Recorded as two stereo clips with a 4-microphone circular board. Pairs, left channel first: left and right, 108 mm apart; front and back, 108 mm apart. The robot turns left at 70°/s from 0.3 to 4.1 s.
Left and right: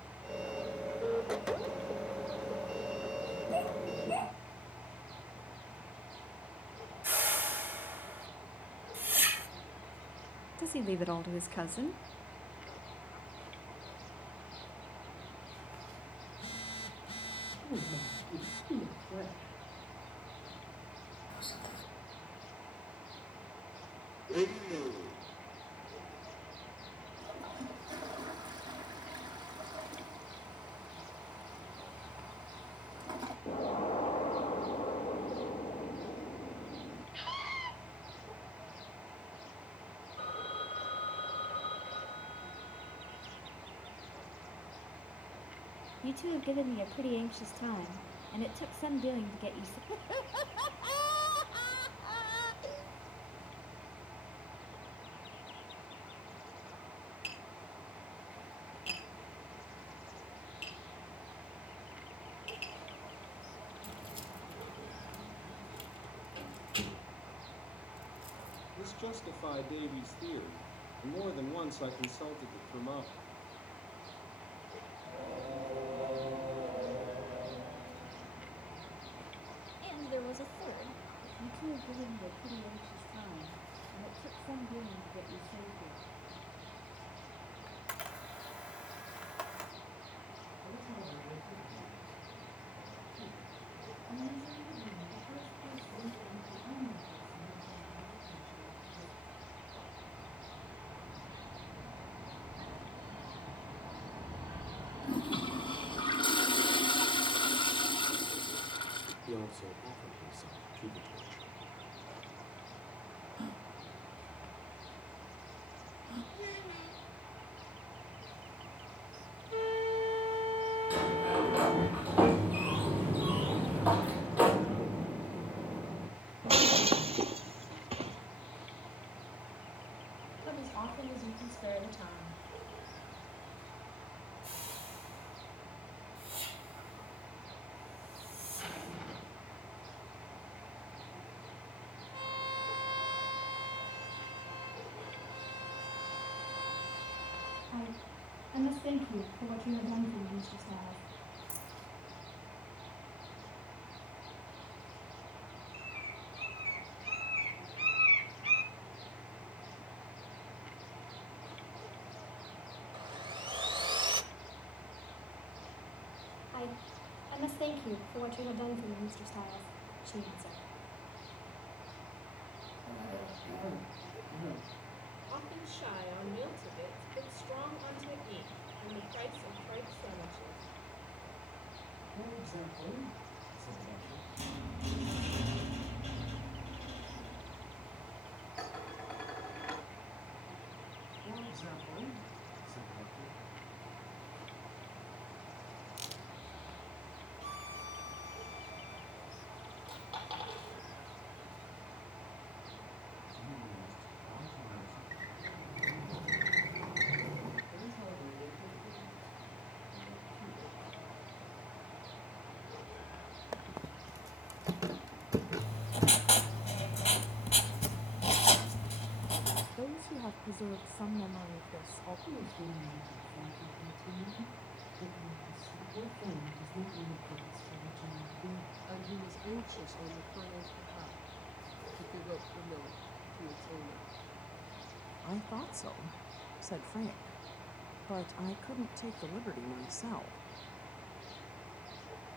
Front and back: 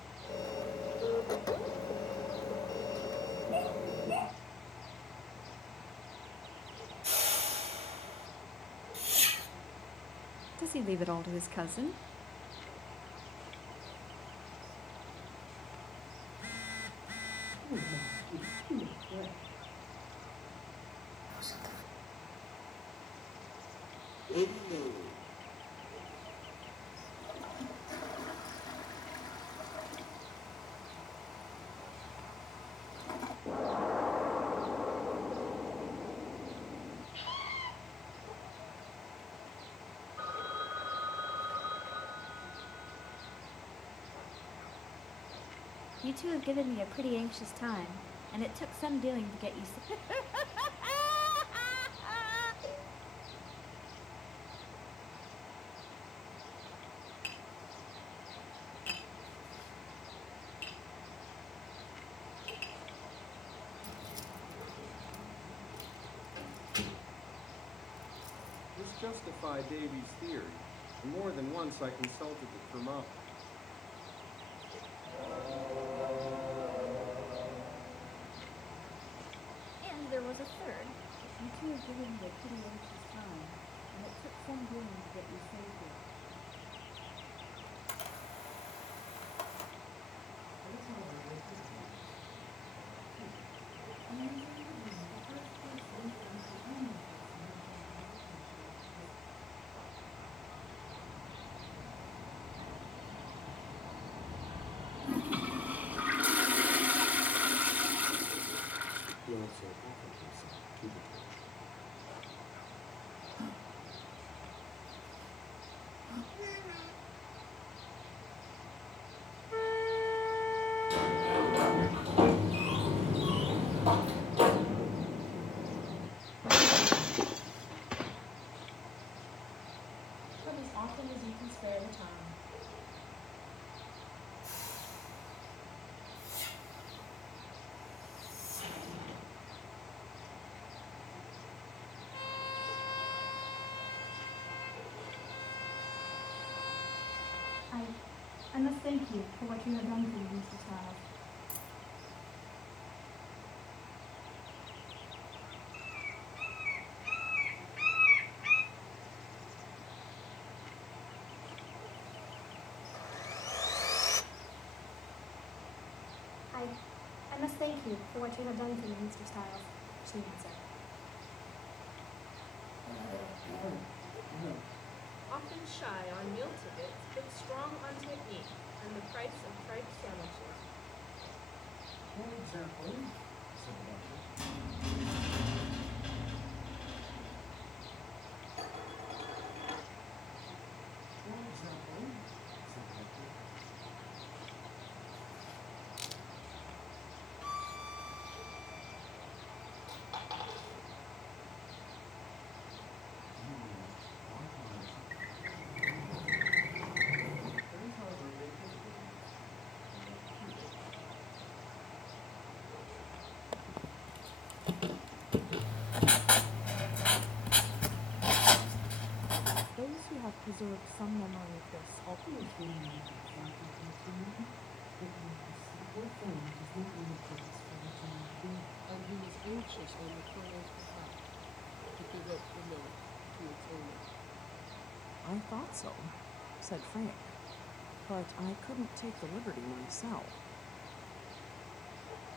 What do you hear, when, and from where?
3.2 s a dog barking: 140° right, 5 m; by 4.3 s 160° left, 5 m
7.0 s a whoosh: 160° right, 1.5 m
10.6 s a woman speaking: 135° left, 0.8 m
16.3 s a phone buzzing: 110° left, 1.0 m
17.6 s a woman speaking: 165° left, 2.5 m
21.3 s whispering: 130° left, 0.9 m
24.3 s a blender: 5° right, 1.5 m
27.2 s a toilet flushing: 45° right, 1.4 m
33.5 s an explosion: 95° left, 1.2 m
37.1 s a scream: straight ahead, 3.5 m
40.2 s a phone ringing: 115° left, 3 m
46.0 s a woman speaking: 95° left, 1.4 m
49.9 s laughter: 75° left, 1.0 m
52.6 s a cowbell: 50° left, 3.5 m
57.2 s tapping: 70° left, 4 m
63.8 s keys jangling: 130° right, 1.5 m
68.8 s a man speaking: 110° left, 1.9 m
72.0 s a finger snap: 65° right, 0.6 m
75.0 s singing: 105° right, 4 m
79.8 s a woman speaking: 75° left, 1.1 m
81.4 s a woman speaking: 45° right, 1.6 m
87.7 s a camera shutter: 10° right, 2.5 m
90.6 s a man speaking: 130° right, 9 m
94.1 s a woman speaking: 155° right, 7.5 m
99.2 s a bird: 145° right, 2.5 m
105.0 s a toilet flushing: 110° left, 0.6 m
109.3 s a man speaking: straight ahead, 2.5 m
113.4 s a gasp: 125° right, 1.6 m
116.3 s a child speaking: 120° left, 1.5 m
119.5 s a flute: 70° right, 2.5 m
120.9 s a sliding door: 165° right, 6.5 m
126.4 s breaking glass: 100° right, 0.5 m
130.4 s a woman speaking: 140° left, 5 m
134.4 s a whoosh: 60° right, 4.5 m
138.6 s a zipper: 170° right, 4 m
142.1 s a violin: 40° right, 7 m
147.7 s a woman speaking: 80° right, 6.5 m
151.5 s a dropped coin: 155° right, 1.7 m
155.7 s a bird: 85° right, 1.8 m
162.9 s sawing: 55° right, 1.1 m
166.5 s a woman speaking: 60° left, 3.5 m
172.9 s a cough: 55° right, 6 m
175.3 s a woman speaking: 85° right, 3.5 m
182.2 s a man speaking: 70° right, 5 m
183.9 s a rattle: 100° right, 6.5 m
188.6 s dishes clattering: 170° left, 9.5 m
191.2 s a man speaking: 175° left, 8 m
196.0 s a crack: 85° right, 1.7 m
197.4 s a violin: 100° right, 4 m
199.9 s a dropped coin: 130° right, 9.5 m
203.3 s a man speaking: 60° right, 8 m
205.1 s a squeak: 120° right, 0.7 m
207.7 s a man speaking: 105° right, 6 m
213.5 s a squeak: 145° right, 0.5 m
215.6 s writing: 80° left, 2 m
219.8 s a woman speaking: 130° left, 0.7 m
222.3 s a woman speaking: 140° right, 3 m
228.9 s a woman speaking: 145° right, 1.1 m
235.2 s a woman speaking: 45° left, 0.6 m